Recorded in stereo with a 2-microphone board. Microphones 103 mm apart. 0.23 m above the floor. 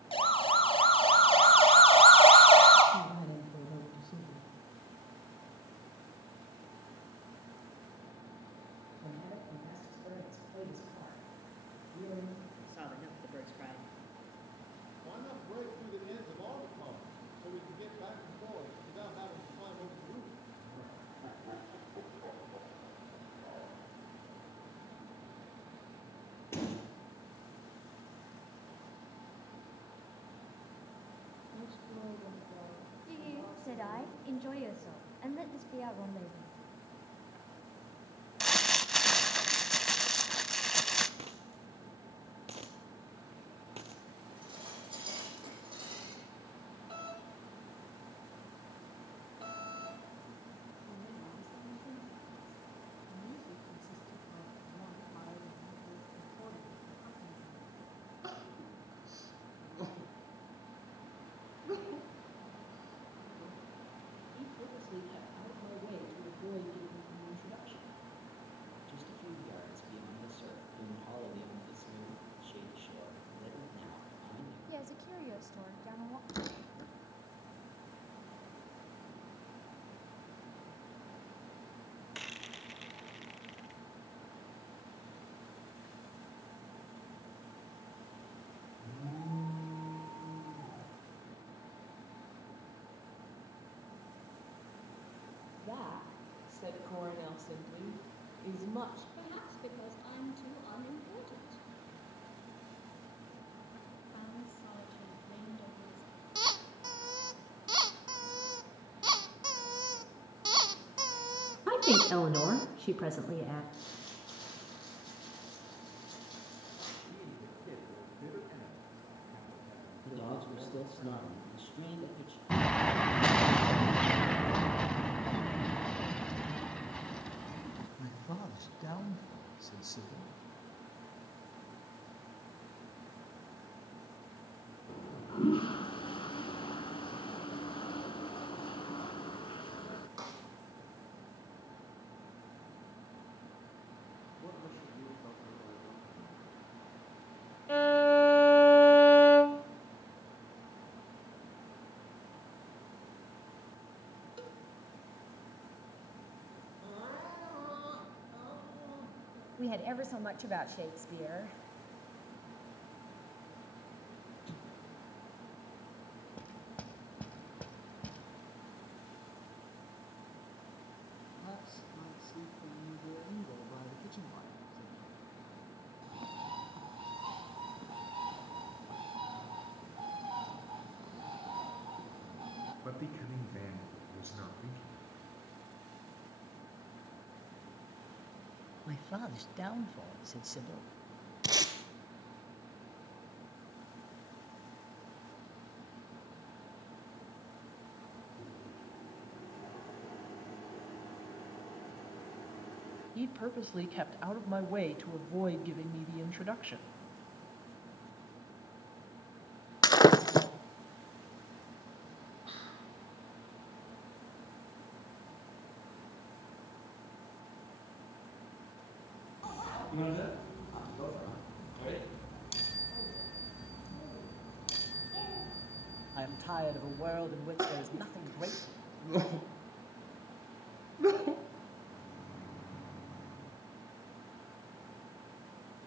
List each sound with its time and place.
0.1 s a siren: 60° left (ahead or behind), 2.5 m; by 2.8 s 70° left (ahead or behind), 3.5 m
2.9 s a man speaking: 50° left (ahead or behind), 2.5 m
9.0 s a man speaking: 80° right, 8.5 m
12.5 s a man speaking: 15° right (ahead or behind), 4 m
15.0 s a man speaking: 50° right (ahead or behind), 6 m
20.6 s laughter: 65° right (ahead or behind), 8 m
26.5 s a door slam: 25° left (ahead or behind), 5 m
31.5 s a woman speaking: 65° right (ahead or behind), 8 m
33.1 s a woman speaking: 10° left (ahead or behind), 1.6 m
38.4 s crumpling: 5° left (ahead or behind), 0.9 m
41.2 s a dropped coin: 80° right, 1.8 m
44.3 s dishes clattering: 55° right (ahead or behind), 8 m
46.9 s a doorbell: 55° right (ahead or behind), 3 m
50.9 s a woman speaking: 5° left (ahead or behind), 6.5 m
53.1 s a woman speaking: 45° left (ahead or behind), 2.5 m
58.2 s crying: 35° right (ahead or behind), 3 m
64.3 s a woman speaking: 60° right (ahead or behind), 6.5 m
68.9 s a man speaking: 80° right, 5.5 m
74.7 s a woman speaking: 35° right (ahead or behind), 1.1 m
76.3 s tearing paper: 35° left (ahead or behind), 2.5 m
82.2 s a rattle: centre (ahead or behind), 1.0 m
88.8 s an alarm: 25° right (ahead or behind), 7.5 m
95.5 s a woman speaking: 30° right (ahead or behind), 5.5 m
99.2 s a woman speaking: 70° left (ahead or behind), 3.5 m
104.0 s a woman speaking: 65° left (ahead or behind), 3 m
106.3 s a squeak: 45° right (ahead or behind), 0.8 m
111.7 s a woman speaking: centre (ahead or behind), 2.5 m
113.7 s crumpling: 50° left (ahead or behind), 9.5 m
117.1 s a man speaking: 35° right (ahead or behind), 4 m
120.0 s a man speaking: 60° left (ahead or behind), 4 m
122.5 s an explosion: 10° left (ahead or behind), 1.1 m
128.0 s a man speaking: 35° left (ahead or behind), 2 m
134.9 s a toilet flushing: 55° left (ahead or behind), 0.8 m
140.2 s a snare drum: 35° right (ahead or behind), 6 m
144.4 s a man speaking: 25° left (ahead or behind), 6 m
147.7 s a violin: 20° left (ahead or behind), 0.8 m
154.4 s a cowbell: 55° right (ahead or behind), 3 m
156.8 s crying: 60° right (ahead or behind), 3.5 m
159.6 s a woman speaking: 25° right (ahead or behind), 1.0 m
164.5 s an explosion: 75° left (ahead or behind), 2.5 m
166.4 s knocking: 15° left (ahead or behind), 1.0 m
171.3 s a man speaking: 50° left (ahead or behind), 2 m
176.0 s a bird: 60° right (ahead or behind), 1.3 m
182.8 s a man speaking: 25° right (ahead or behind), 4 m
188.9 s a man speaking: 5° right (ahead or behind), 0.9 m
191.4 s tape being pulled: 40° right (ahead or behind), 1.6 m
198.4 s a microwave: 40° left (ahead or behind), 9 m
203.2 s a woman speaking: 15° right (ahead or behind), 1.2 m
209.8 s breaking glass: 40° left (ahead or behind), 0.5 m
212.4 s whispering: 75° right (ahead or behind), 9 m
219.4 s a bicycle bell: 70° left (ahead or behind), 7.5 m
226.2 s a man speaking: 25° right (ahead or behind), 1.6 m
227.6 s crying: 30° right (ahead or behind), 1.8 m
231.9 s a microwave: 25° left (ahead or behind), 1.5 m